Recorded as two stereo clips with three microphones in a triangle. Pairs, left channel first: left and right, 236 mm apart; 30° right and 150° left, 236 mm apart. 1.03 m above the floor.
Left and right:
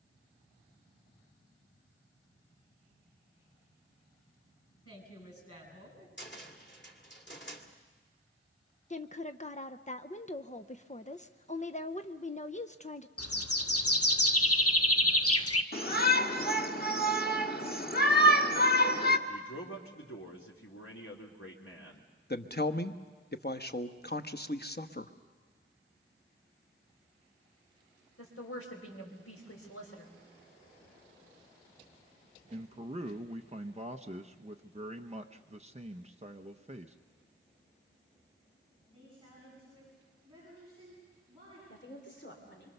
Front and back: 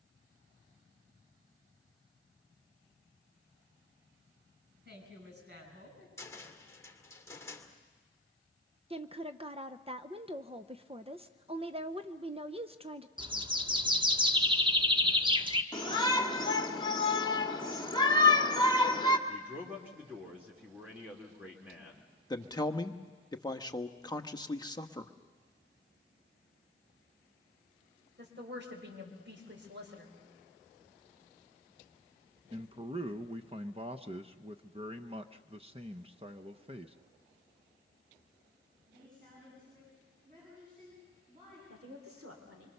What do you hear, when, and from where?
4.8 s a woman speaking: 105° left, 8 m
6.2 s a cupboard door: 45° left, 2.5 m
8.9 s a woman speaking: 110° left, 0.7 m
13.2 s a bird: 80° left, 1.1 m
15.7 s a shout: 40° left, 1.9 m
19.3 s a man speaking: 65° left, 2.5 m
22.3 s a man speaking: 40° left, 1.1 m
28.2 s a woman speaking: 110° left, 4.5 m
32.5 s a man speaking: 145° right, 0.8 m
38.9 s a woman speaking: 155° right, 9.5 m
41.7 s a woman speaking: 130° left, 3.5 m